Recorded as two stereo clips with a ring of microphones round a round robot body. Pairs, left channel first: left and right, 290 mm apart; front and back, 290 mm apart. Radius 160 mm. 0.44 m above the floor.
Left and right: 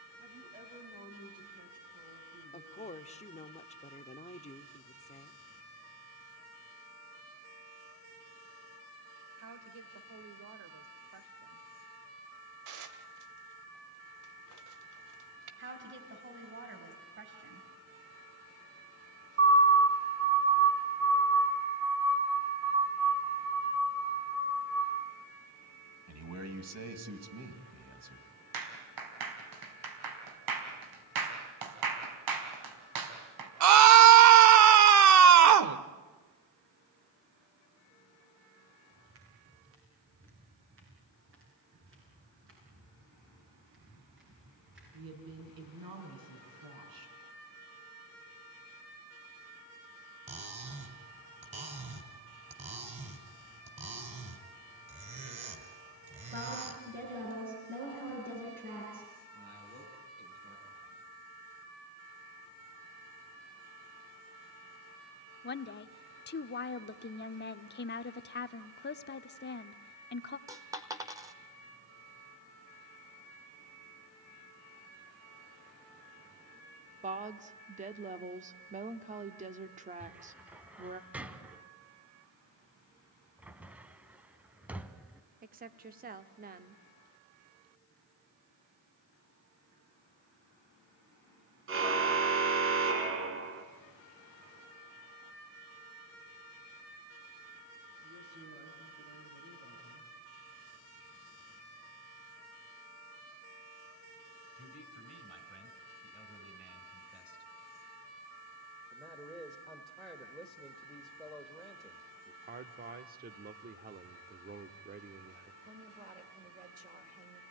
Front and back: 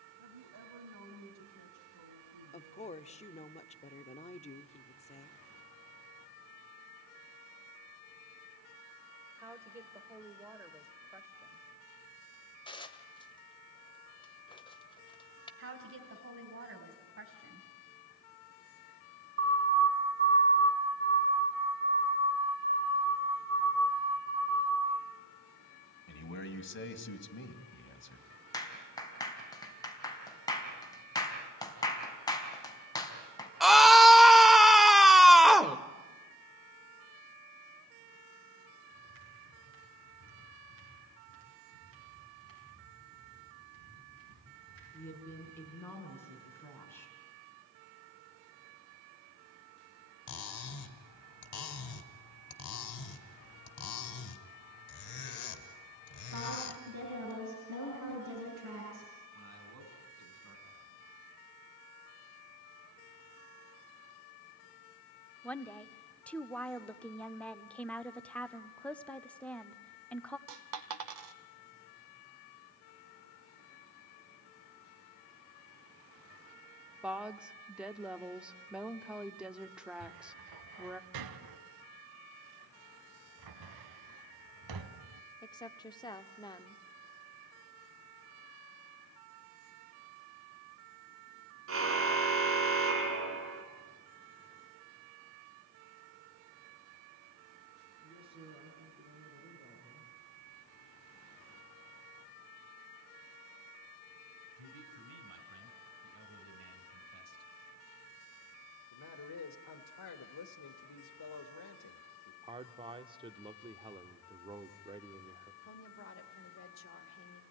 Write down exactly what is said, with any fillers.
Have you ever known me to catch cold through Of course, you know much better than I do, he would say. How to hit the holy water was the question. How to get the holy water was the question. Anywhere you say suits me, he answered. Oh! We have been ignominiously crushed. Bob, Dead Levels, Lone Hard Desert Tracks. When I awoke, it was dark out. One day, two wild-looking young men came out of a tavern close by the stand and called. Bogs, Dead Levels, Melancholy Desert Tracks. Were Except yourself, none. Yes, sir, I think that anybody wrong. Too deep for me, my friend, the elderly man confessed. The matter is, I'm tired of listening to these fellows ranting. Hard by stood lovely Helen, the robe ready in her. Homer brought it from the red jar hanging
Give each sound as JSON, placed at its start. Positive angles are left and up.
{"t": 0.2, "sound": "a woman speaking", "azimuth_deg": -155, "distance_m": 3.5}
{"t": 2.5, "sound": "a woman speaking", "azimuth_deg": 45, "distance_m": 0.8}
{"t": 9.4, "sound": "a woman speaking", "azimuth_deg": -100, "distance_m": 2.0}
{"t": 12.7, "sound": "dishes clattering", "azimuth_deg": -75, "distance_m": 1.5}
{"t": 15.6, "sound": "a woman speaking", "azimuth_deg": -140, "distance_m": 4.5}
{"t": 19.4, "sound": "a siren", "azimuth_deg": -135, "distance_m": 5.5}
{"t": 26.1, "sound": "a man speaking", "azimuth_deg": -50, "distance_m": 2.5}
{"t": 28.5, "sound": "a clap", "azimuth_deg": -75, "distance_m": 4.0}
{"t": 33.6, "sound": "a scream", "azimuth_deg": -90, "distance_m": 1.3}
{"t": 38.9, "sound": "footsteps", "azimuth_deg": -130, "distance_m": 9.5}
{"t": 44.9, "sound": "a woman speaking", "azimuth_deg": -80, "distance_m": 6.5}
{"t": 50.3, "sound": "cutlery clinking", "azimuth_deg": -20, "distance_m": 2.0}
{"t": 56.3, "sound": "a woman speaking", "azimuth_deg": -150, "distance_m": 7.0}
{"t": 59.4, "sound": "a man speaking", "azimuth_deg": -145, "distance_m": 6.5}
{"t": 65.4, "sound": "a woman speaking", "azimuth_deg": 80, "distance_m": 0.8}
{"t": 70.5, "sound": "a dropped coin", "azimuth_deg": -170, "distance_m": 1.5}
{"t": 77.0, "sound": "a woman speaking", "azimuth_deg": -95, "distance_m": 1.1}
{"t": 80.0, "sound": "a cupboard door", "azimuth_deg": -175, "distance_m": 1.1}
{"t": 85.4, "sound": "a woman speaking", "azimuth_deg": -65, "distance_m": 1.1}
{"t": 91.7, "sound": "a car horn", "azimuth_deg": -135, "distance_m": 3.0}
{"t": 98.0, "sound": "a man speaking", "azimuth_deg": -110, "distance_m": 6.0}
{"t": 104.6, "sound": "a man speaking", "azimuth_deg": -175, "distance_m": 5.0}
{"t": 108.9, "sound": "a man speaking", "azimuth_deg": 0, "distance_m": 1.3}
{"t": 112.4, "sound": "a man speaking", "azimuth_deg": -120, "distance_m": 1.1}
{"t": 115.6, "sound": "a woman speaking", "azimuth_deg": -30, "distance_m": 2.0}